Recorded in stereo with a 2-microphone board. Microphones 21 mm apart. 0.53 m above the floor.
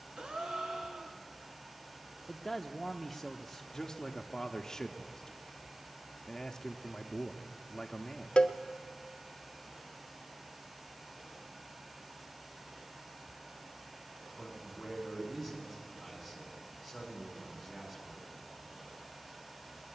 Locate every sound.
0.2 s a gasp: 55° right (ahead or behind), 1.7 m
2.3 s a man speaking: 5° left (ahead or behind), 0.6 m
3.7 s a man speaking: 30° left (ahead or behind), 0.8 m
8.4 s a cowbell: 55° left (ahead or behind), 0.7 m
14.4 s a man speaking: 15° right (ahead or behind), 4.5 m